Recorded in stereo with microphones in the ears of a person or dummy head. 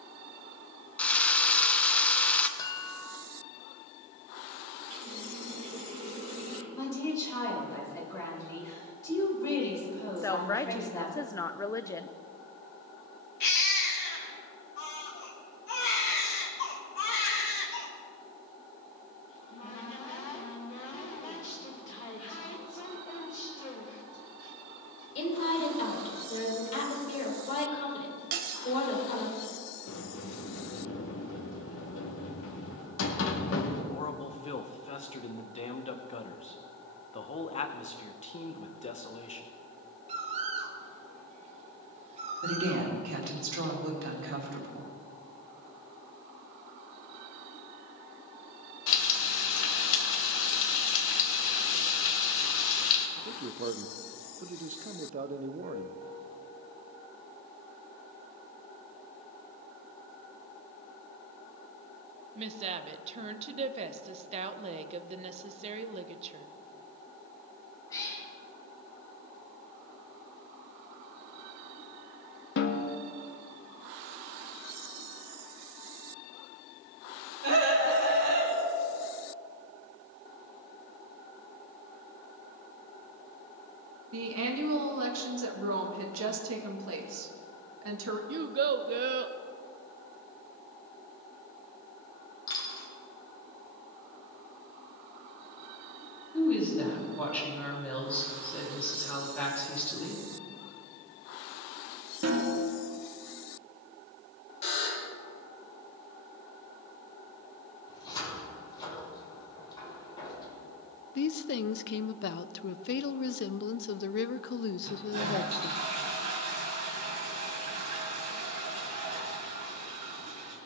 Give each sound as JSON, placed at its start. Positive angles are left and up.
{"t": 1.0, "sound": "a drill", "side_deg": 5, "distance_m": 0.8}
{"t": 2.6, "sound": "a chime", "side_deg": 20, "distance_m": 0.8}
{"t": 4.9, "sound": "a running tap", "side_deg": -35, "distance_m": 4.5}
{"t": 6.7, "sound": "a woman speaking", "side_deg": 15, "distance_m": 5.5}
{"t": 10.2, "sound": "a woman speaking", "side_deg": 20, "distance_m": 0.5}
{"t": 13.4, "sound": "a baby crying", "side_deg": 65, "distance_m": 2.0}
{"t": 19.3, "sound": "a cupboard door", "side_deg": 40, "distance_m": 2.5}
{"t": 25.1, "sound": "a woman speaking", "side_deg": 40, "distance_m": 4.0}
{"t": 28.3, "sound": "cutlery clinking", "side_deg": -55, "distance_m": 1.0}
{"t": 29.9, "sound": "a sliding door", "side_deg": 80, "distance_m": 1.8}
{"t": 33.9, "sound": "a man speaking", "side_deg": 40, "distance_m": 0.9}
{"t": 40.1, "sound": "a bird", "side_deg": -40, "distance_m": 1.7}
{"t": 42.4, "sound": "a woman speaking", "side_deg": -60, "distance_m": 2.5}
{"t": 48.9, "sound": "frying", "side_deg": 80, "distance_m": 1.4}
{"t": 53.2, "sound": "a man speaking", "side_deg": -40, "distance_m": 0.6}
{"t": 55.6, "sound": "a piano", "side_deg": -50, "distance_m": 1.7}
{"t": 62.4, "sound": "a woman speaking", "side_deg": -40, "distance_m": 0.8}
{"t": 67.9, "sound": "a cat meowing", "side_deg": 20, "distance_m": 4.5}
{"t": 72.6, "sound": "a snare drum", "side_deg": 65, "distance_m": 1.1}
{"t": 77.4, "sound": "a scream", "side_deg": -90, "distance_m": 4.0}
{"t": 84.1, "sound": "a woman speaking", "side_deg": -85, "distance_m": 1.7}
{"t": 88.3, "sound": "a child speaking", "side_deg": -55, "distance_m": 0.6}
{"t": 92.5, "sound": "a dropped coin", "side_deg": 25, "distance_m": 4.0}
{"t": 96.3, "sound": "a woman speaking", "side_deg": 10, "distance_m": 3.5}
{"t": 102.2, "sound": "a snare drum", "side_deg": -85, "distance_m": 3.0}
{"t": 104.6, "sound": "a buzzer", "side_deg": 35, "distance_m": 3.5}
{"t": 107.9, "sound": "a cupboard door", "side_deg": 20, "distance_m": 3.5}
{"t": 111.2, "sound": "a woman speaking", "side_deg": 55, "distance_m": 0.5}
{"t": 114.8, "sound": "a toilet flushing", "side_deg": -45, "distance_m": 2.5}